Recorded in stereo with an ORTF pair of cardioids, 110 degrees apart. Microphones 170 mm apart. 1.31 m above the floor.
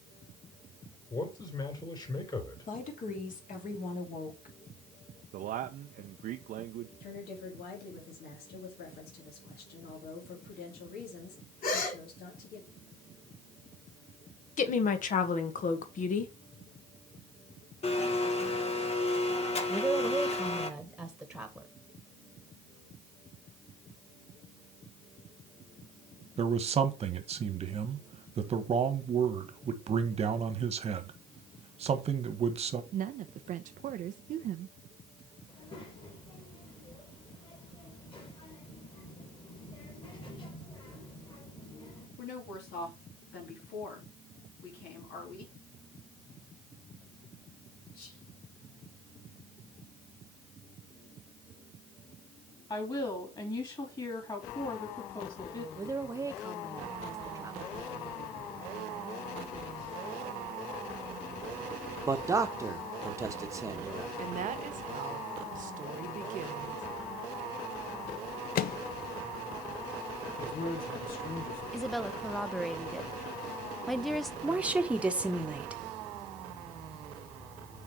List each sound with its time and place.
1.1 s a man speaking: 25° left, 4 m
2.7 s a woman speaking: 50° left, 3 m
5.3 s a man speaking: 60° right, 0.7 m
7.0 s a woman speaking: 65° left, 2 m
11.6 s a gasp: 60° left, 4 m
14.6 s a woman speaking: 50° left, 1.4 m
17.8 s a blender: 35° left, 1.4 m
19.7 s a woman speaking: 5° right, 1.6 m
26.4 s a man speaking: 40° right, 1.3 m
32.9 s a woman speaking: 55° right, 0.6 m
35.5 s a child speaking: 30° left, 3 m
42.2 s a woman speaking: 70° left, 3.5 m
47.9 s whispering: 60° left, 1.7 m
52.7 s a woman speaking: 25° left, 3.5 m
55.8 s a woman speaking: 20° right, 1.1 m
62.1 s a man speaking: 20° right, 1.2 m
64.2 s a woman speaking: 50° right, 1.1 m
68.5 s a microwave: 60° left, 0.6 m
70.4 s a man speaking: 55° left, 1.6 m
71.7 s a woman speaking: straight ahead, 0.6 m
74.4 s a woman speaking: 10° right, 1.3 m